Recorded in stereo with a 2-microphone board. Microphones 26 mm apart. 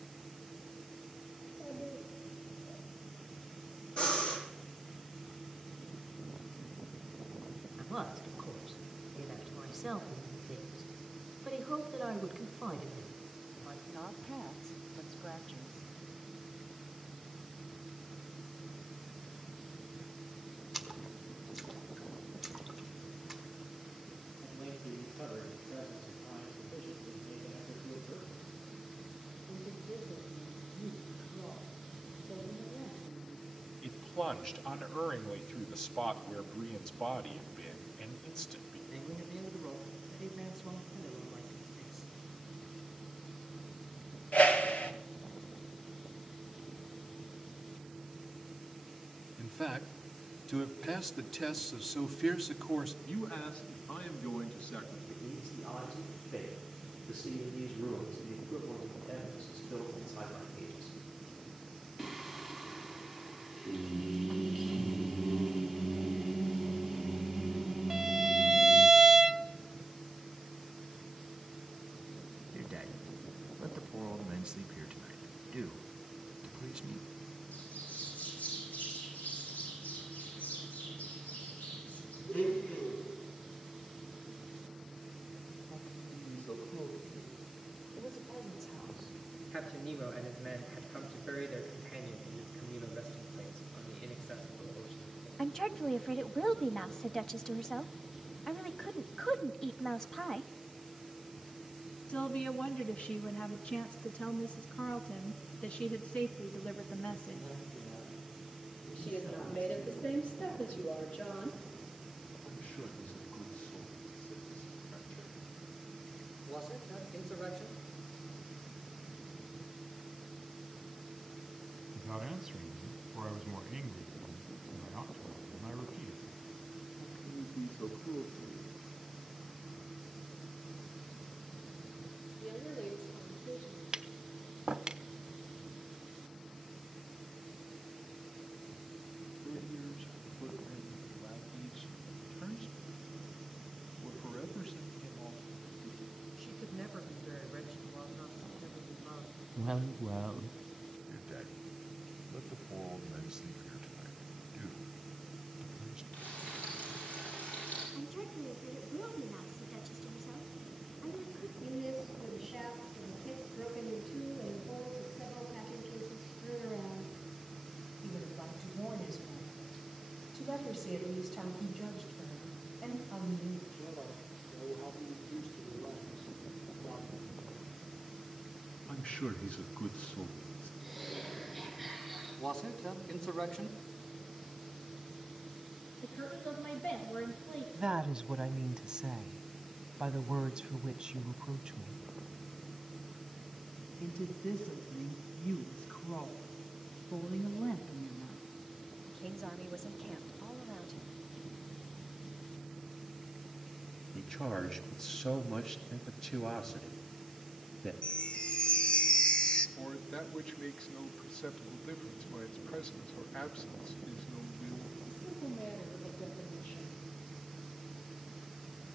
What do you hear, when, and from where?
1.4 s a child speaking: 30° left (ahead or behind), 6 m; by 2.9 s 40° left (ahead or behind), 6.5 m
4.0 s breathing: 40° left (ahead or behind), 4.5 m
7.8 s a woman speaking: 5° left (ahead or behind), 2.5 m
13.9 s a woman speaking: 20° left (ahead or behind), 1.4 m
20.7 s a splash: centre (ahead or behind), 1.4 m
24.4 s a man speaking: 55° left (ahead or behind), 6 m
29.5 s a woman speaking: 15° left (ahead or behind), 4 m
33.8 s a man speaking: 25° left (ahead or behind), 1.6 m
38.9 s a man speaking: centre (ahead or behind), 3.5 m
44.3 s a whoosh: 80° left, 1.9 m
49.4 s a man speaking: 5° left (ahead or behind), 1.1 m
53.0 s a man speaking: 50° left (ahead or behind), 2.5 m
55.1 s a man speaking: 40° left (ahead or behind), 7.5 m
62.0 s singing: 5° left (ahead or behind), 1.1 m
67.9 s a violin: 10° right (ahead or behind), 0.6 m
72.5 s a man speaking: 20° right (ahead or behind), 1.3 m
77.5 s a bird: 85° left, 8 m
82.3 s a blender: 70° left (ahead or behind), 6.5 m
85.7 s a man speaking: 75° left (ahead or behind), 6 m
88.0 s a woman speaking: 20° left (ahead or behind), 6 m
89.5 s a man speaking: 35° left (ahead or behind), 3.5 m
95.4 s a woman speaking: 20° left (ahead or behind), 1.0 m
102.1 s a woman speaking: 55° left (ahead or behind), 2.5 m
107.3 s a woman speaking: 70° left (ahead or behind), 7 m
109.0 s a woman speaking: 55° left (ahead or behind), 6.5 m
112.4 s a man speaking: 65° left (ahead or behind), 7 m
116.5 s a man speaking: 20° left (ahead or behind), 4.5 m
121.9 s a man speaking: 10° right (ahead or behind), 1.9 m
127.0 s a man speaking: 60° left (ahead or behind), 3 m
132.4 s a woman speaking: 65° left (ahead or behind), 8.5 m
133.9 s tapping: 25° right (ahead or behind), 0.8 m
139.4 s a man speaking: 15° left (ahead or behind), 1.7 m
146.4 s a woman speaking: 5° left (ahead or behind), 2.5 m
149.6 s a woman speaking: 30° right (ahead or behind), 1.3 m
151.1 s a man speaking: 25° right (ahead or behind), 1.2 m
156.1 s frying: 85° left, 9.5 m
157.9 s a woman speaking: centre (ahead or behind), 4 m
161.6 s a woman speaking: 10° left (ahead or behind), 5.5 m
168.0 s a woman speaking: 15° left (ahead or behind), 8 m
173.7 s a man speaking: 35° left (ahead or behind), 7 m
178.9 s a man speaking: 55° left (ahead or behind), 2.5 m
180.8 s laughter: 5° left (ahead or behind), 8.5 m
182.4 s a man speaking: 25° left (ahead or behind), 2 m
186.0 s a woman speaking: 75° left (ahead or behind), 4.5 m
187.8 s a woman speaking: 30° right (ahead or behind), 1.1 m
194.0 s a woman speaking: 55° left (ahead or behind), 2.5 m
199.1 s a woman speaking: 15° left (ahead or behind), 1.3 m
204.1 s a man speaking: 25° left (ahead or behind), 1.6 m
208.0 s a chime: 45° left (ahead or behind), 1.0 m
209.8 s a man speaking: 40° left (ahead or behind), 1.6 m
215.1 s a woman speaking: 60° left (ahead or behind), 8 m